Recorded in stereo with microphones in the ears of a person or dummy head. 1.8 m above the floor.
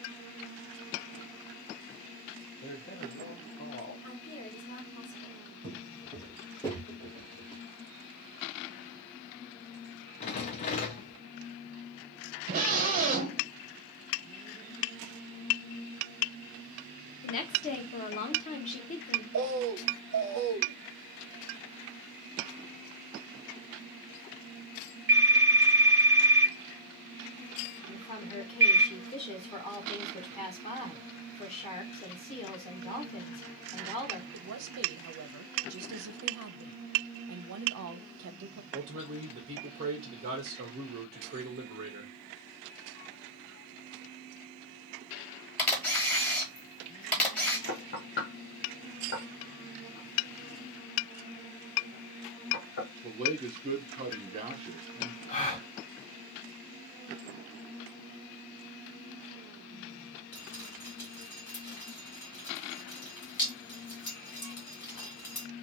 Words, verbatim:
There's been a roll call. I'm here. It is not possible. The next day, for a long time, she hid them. Oh, oh. From her cave, she fishes for all things which pass by, for sharks and seals and dolphins, and all that was made, however, just as if they had been, and one and all kept it. Ultimately, the people prayed to the goddess Aruru to create a liberator. The leg is good cutting gashes.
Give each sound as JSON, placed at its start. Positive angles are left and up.
{"t": 2.6, "sound": "a man speaking", "side_deg": 15, "distance_m": 0.6}
{"t": 4.0, "sound": "a woman speaking", "side_deg": 45, "distance_m": 1.1}
{"t": 5.6, "sound": "footsteps", "side_deg": 0, "distance_m": 1.9}
{"t": 10.2, "sound": "a rattle", "side_deg": 35, "distance_m": 0.5}
{"t": 12.5, "sound": "a scream", "side_deg": -45, "distance_m": 1.0}
{"t": 17.2, "sound": "a woman speaking", "side_deg": 35, "distance_m": 0.6}
{"t": 19.3, "sound": "a bird", "side_deg": -75, "distance_m": 0.6}
{"t": 25.1, "sound": "a phone ringing", "side_deg": -20, "distance_m": 1.4}
{"t": 27.9, "sound": "a woman speaking", "side_deg": 30, "distance_m": 1.1}
{"t": 34.3, "sound": "a woman speaking", "side_deg": -75, "distance_m": 0.6}
{"t": 38.7, "sound": "a man speaking", "side_deg": -25, "distance_m": 0.6}
{"t": 45.6, "sound": "a camera shutter", "side_deg": 10, "distance_m": 1.2}
{"t": 47.7, "sound": "knocking", "side_deg": 40, "distance_m": 0.9}
{"t": 53.0, "sound": "a man speaking", "side_deg": -35, "distance_m": 0.9}
{"t": 55.3, "sound": "a gasp", "side_deg": 35, "distance_m": 0.8}
{"t": 60.3, "sound": "dripping", "side_deg": 45, "distance_m": 2.0}